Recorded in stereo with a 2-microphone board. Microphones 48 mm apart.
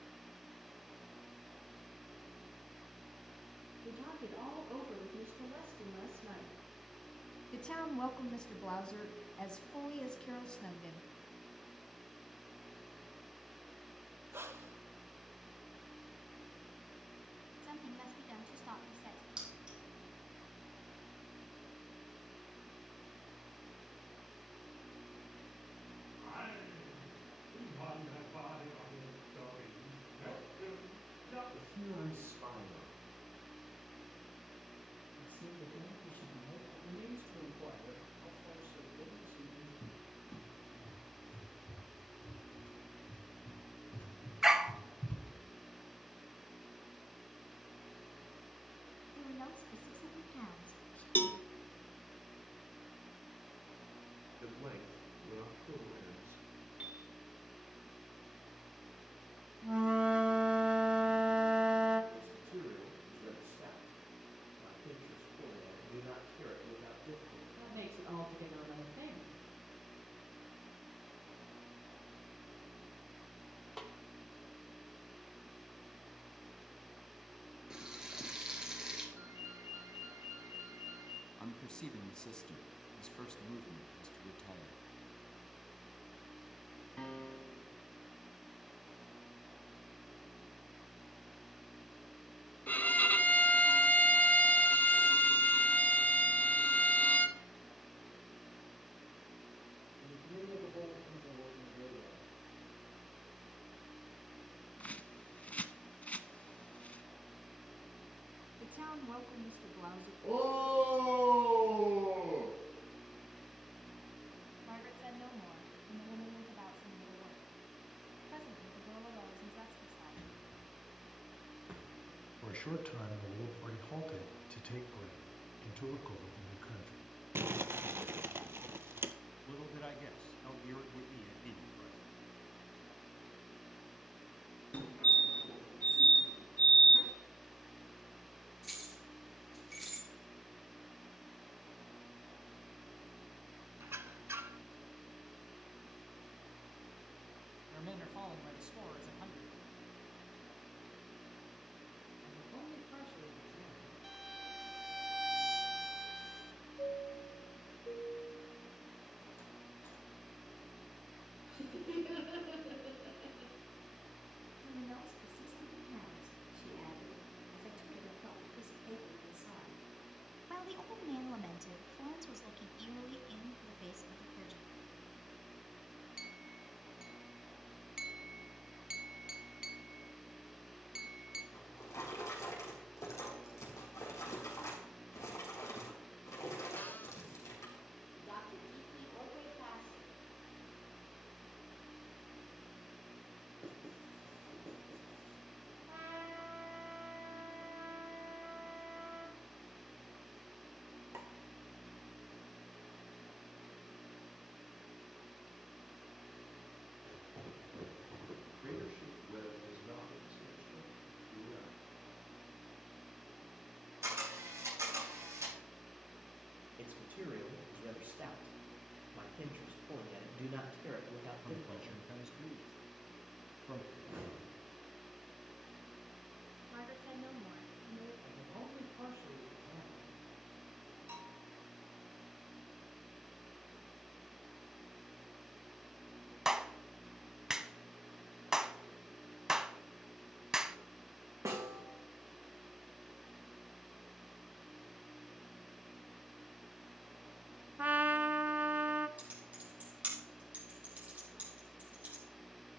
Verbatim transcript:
We talked it all over with Mister Weston last night. The town welcomed Mister Blauser as fully as Carol Snugden. Something must be done to stop this, he said. I wonder why I'm going. Human spinal. It seemed to him he should know. It remains to inquire how far so odiously injured. There were notes for six hundred pounds. At length, when October ends, its material is rather stout. My pictures pointed at it do not tear it without difficulty. That makes it altogether another thing. On perceiving the sister, his first movement was to retire. In the committee of the whole, things are working very well. The town welcomed Mister Blauser. Oh! Margaret said no more, and the woman went about some little work. Presently, the girl arose and dressed herself. For a short time, the little party halted to take breath and to look over the new country. Little did I guess how dear it would be at any price. Your men are falling by the scores and hundred. I have only partially examined. There were notes for six hundred pounds, she added, as I took it and felt the crisp paper inside. While the old man lamented, Florence was looking eagerly in the face of the clergyman. Doctor D P Ordway Plaster. Traitorship read as nothing sinister throughout. Its material is rather stout. My pincers pointed at it do not tear it without From difficulty. Pleasure comes grief. From Margaret said no more, and the I have only partially examined.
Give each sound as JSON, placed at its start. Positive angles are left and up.
{"t": 3.8, "sound": "a woman speaking", "side_deg": -40, "distance_m": 6.0}
{"t": 7.5, "sound": "a woman speaking", "side_deg": 15, "distance_m": 1.0}
{"t": 14.3, "sound": "breathing", "side_deg": -60, "distance_m": 1.0}
{"t": 17.6, "sound": "a woman speaking", "side_deg": -25, "distance_m": 1.4}
{"t": 19.4, "sound": "keys jangling", "side_deg": -15, "distance_m": 5.0}
{"t": 26.2, "sound": "singing", "side_deg": 0, "distance_m": 8.0}
{"t": 31.5, "sound": "a man speaking", "side_deg": -65, "distance_m": 5.5}
{"t": 35.2, "sound": "a man speaking", "side_deg": 40, "distance_m": 5.0}
{"t": 36.7, "sound": "a man speaking", "side_deg": -45, "distance_m": 5.5}
{"t": 39.8, "sound": "a cupboard door", "side_deg": 30, "distance_m": 2.5}
{"t": 44.4, "sound": "a dog barking", "side_deg": -10, "distance_m": 0.8}
{"t": 49.1, "sound": "a woman speaking", "side_deg": 25, "distance_m": 1.8}
{"t": 51.1, "sound": "a cowbell", "side_deg": 40, "distance_m": 0.5}
{"t": 54.4, "sound": "a man speaking", "side_deg": -60, "distance_m": 3.0}
{"t": 56.8, "sound": "a piano", "side_deg": -25, "distance_m": 1.3}
{"t": 59.6, "sound": "a flute", "side_deg": -20, "distance_m": 1.1}
{"t": 62.1, "sound": "a man speaking", "side_deg": -50, "distance_m": 4.0}
{"t": 67.5, "sound": "a woman speaking", "side_deg": -75, "distance_m": 5.0}
{"t": 73.8, "sound": "a snare drum", "side_deg": 5, "distance_m": 1.3}
{"t": 77.7, "sound": "frying", "side_deg": -10, "distance_m": 3.0}
{"t": 79.2, "sound": "a ringtone", "side_deg": -65, "distance_m": 4.5}
{"t": 81.4, "sound": "a man speaking", "side_deg": 15, "distance_m": 1.0}
{"t": 87.0, "sound": "a piano", "side_deg": 20, "distance_m": 1.0}
{"t": 92.7, "sound": "a violin", "side_deg": 35, "distance_m": 0.7}
{"t": 100.0, "sound": "a man speaking", "side_deg": -45, "distance_m": 8.0}
{"t": 104.8, "sound": "a bird", "side_deg": 25, "distance_m": 0.5}
{"t": 108.6, "sound": "a woman speaking", "side_deg": -35, "distance_m": 1.4}
{"t": 110.2, "sound": "a shout", "side_deg": -30, "distance_m": 5.0}
{"t": 114.7, "sound": "a woman speaking", "side_deg": -20, "distance_m": 1.4}
{"t": 120.2, "sound": "a thud", "side_deg": -35, "distance_m": 5.0}
{"t": 122.4, "sound": "a man speaking", "side_deg": 25, "distance_m": 1.4}
{"t": 127.3, "sound": "crumpling", "side_deg": -55, "distance_m": 0.7}
{"t": 129.4, "sound": "a man speaking", "side_deg": 20, "distance_m": 1.0}
{"t": 134.7, "sound": "a fire alarm", "side_deg": 30, "distance_m": 4.0}
{"t": 138.6, "sound": "keys jangling", "side_deg": 0, "distance_m": 2.5}
{"t": 143.8, "sound": "a squeak", "side_deg": -55, "distance_m": 0.6}
{"t": 147.7, "sound": "a man speaking", "side_deg": -15, "distance_m": 1.2}
{"t": 152.2, "sound": "a man speaking", "side_deg": 0, "distance_m": 2.5}
{"t": 154.0, "sound": "a violin", "side_deg": -5, "distance_m": 0.6}
{"t": 156.8, "sound": "a chime", "side_deg": 50, "distance_m": 2.0}
{"t": 161.5, "sound": "laughter", "side_deg": -15, "distance_m": 6.5}
{"t": 164.6, "sound": "a woman speaking", "side_deg": -25, "distance_m": 4.5}
{"t": 170.5, "sound": "a woman speaking", "side_deg": -5, "distance_m": 1.2}
{"t": 176.2, "sound": "a clink", "side_deg": -15, "distance_m": 1.2}
{"t": 181.5, "sound": "a drawer", "side_deg": 80, "distance_m": 4.0}
{"t": 186.8, "sound": "a cupboard door", "side_deg": 40, "distance_m": 0.8}
{"t": 188.2, "sound": "a woman speaking", "side_deg": 20, "distance_m": 4.5}
{"t": 193.6, "sound": "writing", "side_deg": -60, "distance_m": 4.5}
{"t": 195.9, "sound": "a trumpet", "side_deg": -45, "distance_m": 3.0}
{"t": 201.1, "sound": "a pop", "side_deg": -55, "distance_m": 1.2}
{"t": 207.0, "sound": "footsteps", "side_deg": -60, "distance_m": 7.0}
{"t": 208.5, "sound": "a man speaking", "side_deg": -25, "distance_m": 7.5}
{"t": 214.0, "sound": "a camera shutter", "side_deg": -75, "distance_m": 6.5}
{"t": 216.8, "sound": "a man speaking", "side_deg": -40, "distance_m": 3.5}
{"t": 221.4, "sound": "a man speaking", "side_deg": -10, "distance_m": 1.1}
{"t": 223.9, "sound": "a whoosh", "side_deg": -50, "distance_m": 6.5}
{"t": 226.7, "sound": "a woman speaking", "side_deg": -40, "distance_m": 1.9}
{"t": 228.2, "sound": "a man speaking", "side_deg": -75, "distance_m": 5.0}
{"t": 231.1, "sound": "a bell", "side_deg": -60, "distance_m": 5.0}
{"t": 236.4, "sound": "a clap", "side_deg": -10, "distance_m": 0.8}
{"t": 241.4, "sound": "a snare drum", "side_deg": -75, "distance_m": 3.0}
{"t": 247.8, "sound": "a trumpet", "side_deg": -35, "distance_m": 0.5}
{"t": 249.2, "sound": "typing on a keyboard", "side_deg": -35, "distance_m": 4.5}